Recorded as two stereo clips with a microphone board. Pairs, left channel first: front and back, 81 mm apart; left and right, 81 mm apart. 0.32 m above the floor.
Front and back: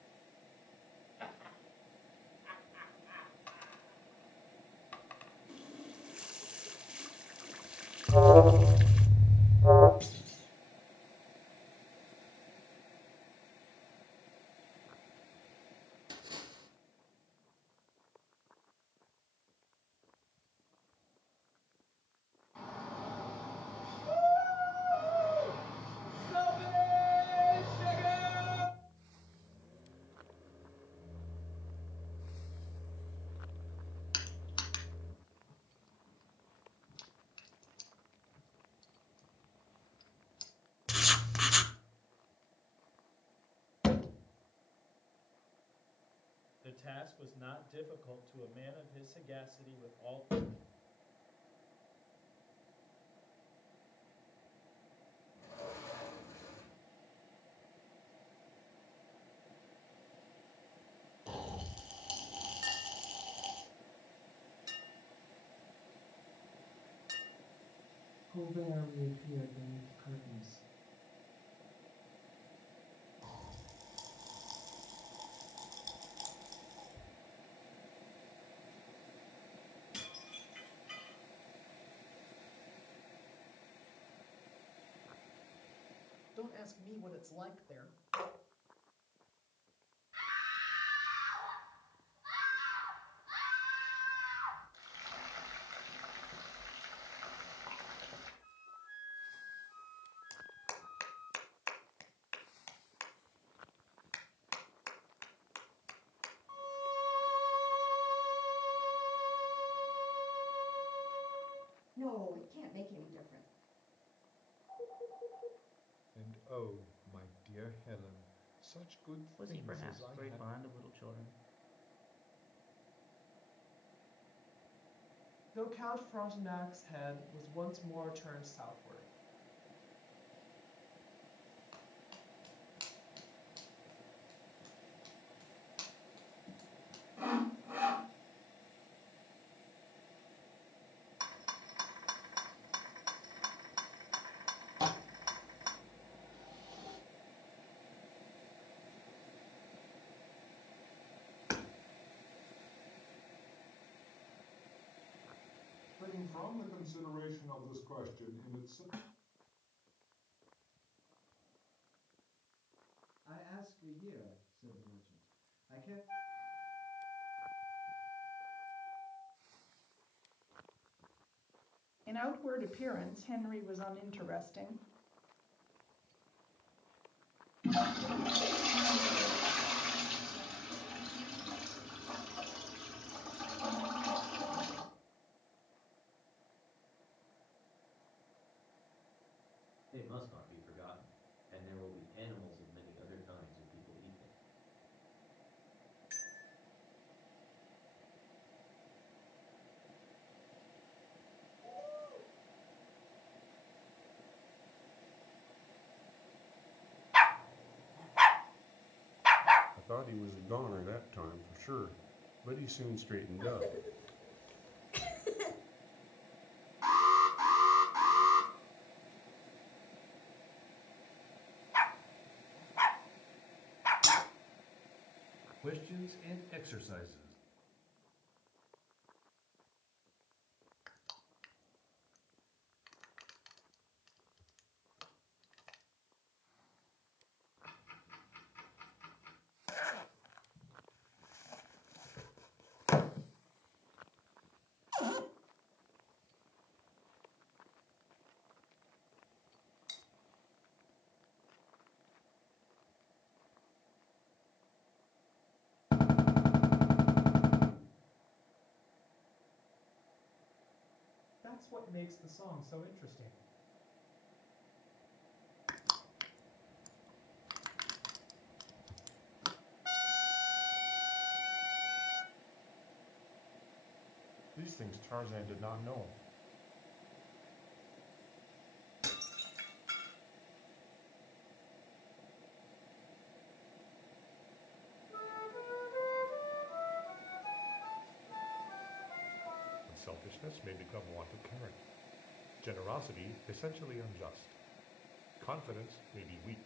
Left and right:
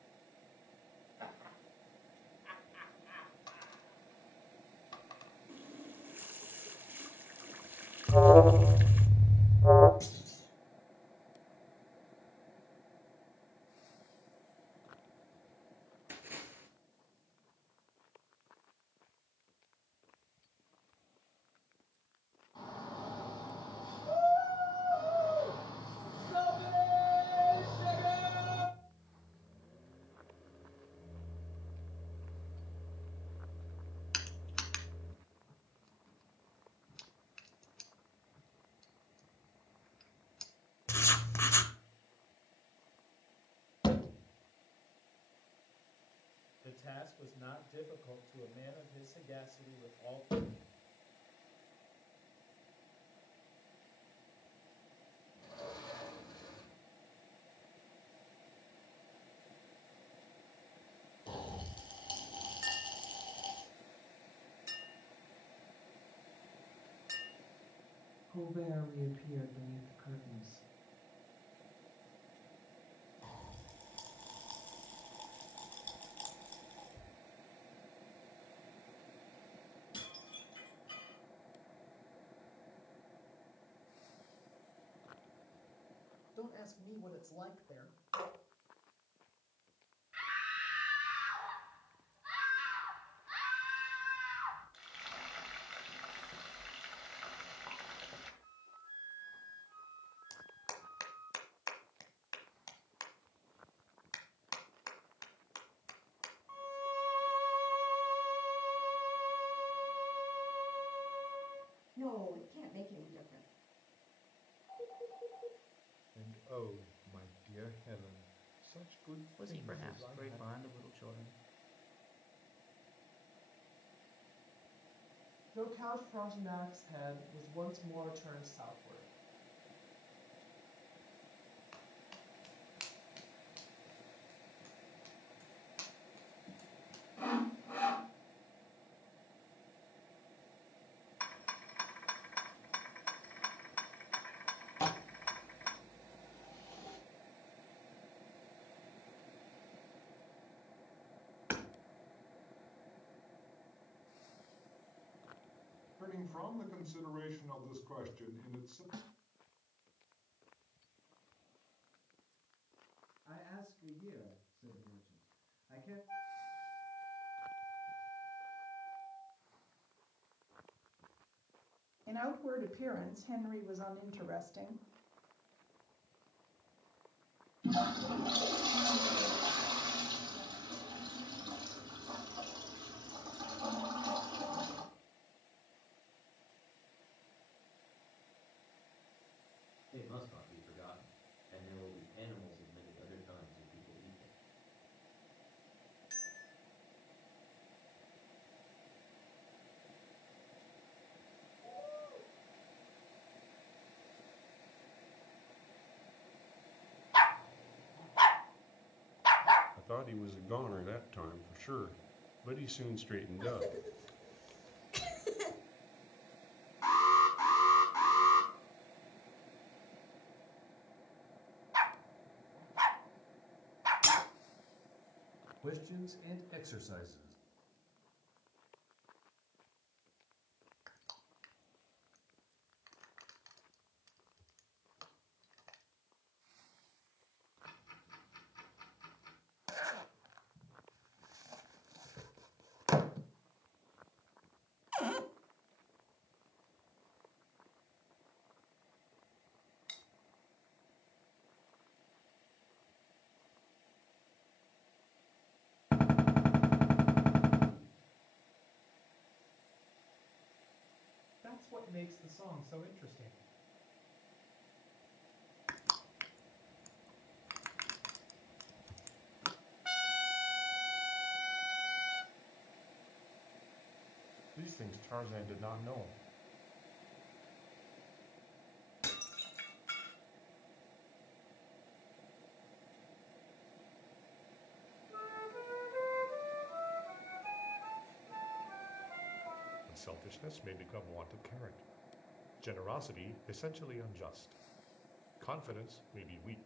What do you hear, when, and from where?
1.2 s laughter: 95° right, 2.0 m; by 4.0 s 130° left, 2 m
3.5 s a dropped coin: 70° left, 1.0 m
5.5 s a running tap: 115° right, 0.6 m
8.1 s an alarm: straight behind, 0.6 m
10.0 s a clunk: 65° left, 1.7 m
16.1 s a splash: 155° right, 1.4 m
22.6 s a shout: 80° left, 3.5 m
28.7 s a microwave: 170° left, 0.9 m
34.1 s crushing: 5° left, 1.3 m
40.9 s writing: 95° left, 0.8 m
43.8 s a thud: 85° left, 1.4 m
46.6 s a man speaking: 110° left, 1.5 m
50.3 s a thud: 115° left, 4.5 m
55.4 s a sliding door: 55° left, 3 m
61.3 s a pop: 100° left, 2.5 m
62.6 s a clink: 140° right, 3 m
68.3 s a woman speaking: 165° right, 4 m
73.2 s a pop: 155° left, 1.8 m
79.9 s dishes clattering: 95° left, 5.5 m
86.4 s a woman speaking: 85° left, 1.9 m
88.1 s a splash: 105° right, 3 m
90.1 s a scream: 165° right, 3 m
94.7 s frying: 170° right, 2 m
98.4 s a flute: 100° left, 6 m
100.3 s a clap: 55° left, 1.4 m
106.5 s a violin: 150° right, 1.2 m
112.0 s a woman speaking: 145° right, 3 m
114.7 s a phone ringing: 25° left, 3 m
116.2 s a man speaking: 105° right, 1.0 m
119.4 s a man speaking: 170° right, 0.8 m
125.5 s a woman speaking: 90° right, 2.5 m
131.7 s footsteps: 175° left, 1.9 m; by 137.0 s 145° right, 4 m
137.2 s sawing: 135° left, 1.8 m
141.2 s a rattle: 160° left, 0.6 m
144.8 s a thud: 145° left, 3 m
151.5 s hammering: 145° right, 1.5 m
156.0 s a man speaking: 5° right, 3 m
158.9 s a snare drum: 115° right, 0.6 m
163.2 s a man speaking: 145° right, 4.5 m
166.1 s a flute: 50° left, 1.3 m
172.1 s a woman speaking: 75° right, 1.9 m
177.6 s a toilet flushing: 105° right, 4 m
189.9 s a man speaking: 130° left, 4.5 m
196.1 s a bell: 120° left, 5 m
201.6 s a bird: 90° left, 4.5 m
207.1 s a dog barking: 100° left, 0.8 m
209.8 s a man speaking: 170° left, 1.0 m
213.4 s a cough: 5° left, 1.4 m
216.8 s an alarm: 135° left, 4.5 m
221.7 s a dog barking: 50° right, 0.5 m
224.0 s breaking glass: 150° right, 1.3 m
225.6 s a man speaking: 110° right, 1.5 m
230.9 s crushing: 95° right, 0.9 m
237.6 s ticking: 60° left, 3.5 m
239.7 s a zipper: 50° right, 0.6 m
244.9 s a cupboard door: 165° right, 0.7 m
249.9 s cutlery clinking: 160° left, 1.1 m
255.9 s a gunshot: 15° left, 0.6 m
261.4 s a man speaking: 25° right, 1.8 m
265.7 s crushing: 150° right, 0.6 m
269.9 s a trumpet: 165° right, 0.9 m
274.6 s a man speaking: 135° right, 1.1 m
279.0 s dishes clattering: 140° left, 1.4 m
285.1 s a flute: 35° right, 1.9 m
289.9 s a man speaking: 175° left, 0.8 m